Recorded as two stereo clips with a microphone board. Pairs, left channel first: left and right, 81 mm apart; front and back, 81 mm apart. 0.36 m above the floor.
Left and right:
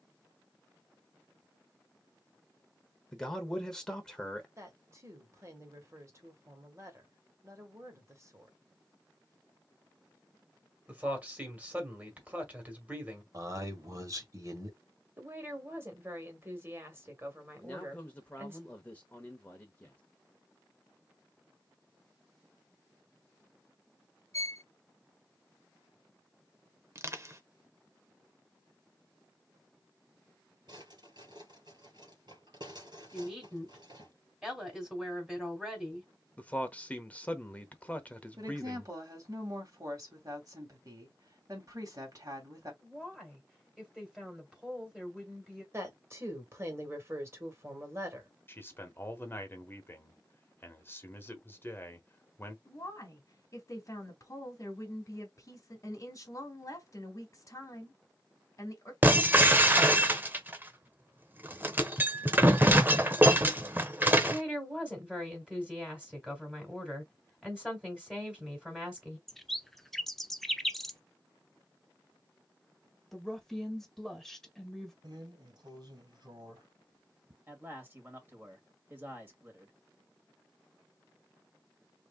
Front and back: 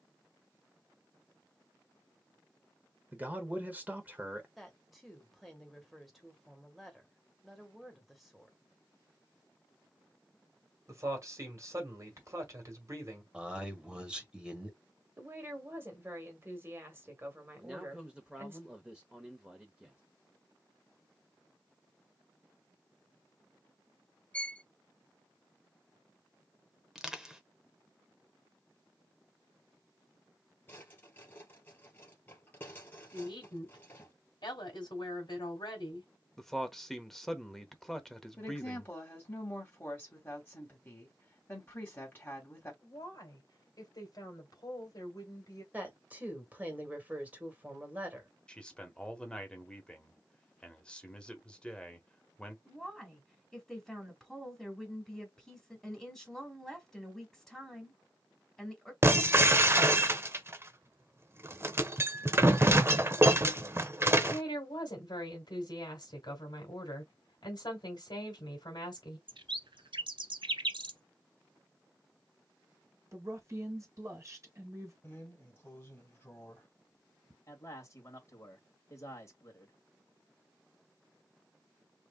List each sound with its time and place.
3.1 s a man speaking: 160° left, 0.9 m
4.6 s a woman speaking: 90° right, 1.5 m
10.9 s a man speaking: 155° right, 1.8 m
13.3 s a man speaking: 105° right, 1.4 m
15.2 s a woman speaking: 135° right, 1.6 m
17.6 s a man speaking: 120° left, 0.8 m
24.3 s a violin: 65° left, 0.5 m
26.9 s crushing: 105° right, 0.7 m
30.7 s a drawer: 65° right, 2 m
33.1 s a woman speaking: 5° right, 2.0 m
36.4 s a man speaking: 80° left, 0.8 m
38.4 s a woman speaking: 55° right, 2 m
42.8 s a woman speaking: 10° right, 2 m
45.7 s a woman speaking: 125° right, 1.7 m
48.5 s a man speaking: 70° left, 1.1 m
52.6 s a woman speaking: 90° left, 1.7 m
59.0 s breaking glass: 140° right, 0.6 m
64.2 s a woman speaking: 15° right, 2 m
69.3 s a bird: 175° left, 0.6 m
73.1 s a woman speaking: 175° left, 1.7 m
75.0 s a drawer: 60° right, 2.5 m
77.5 s a man speaking: 35° right, 1.9 m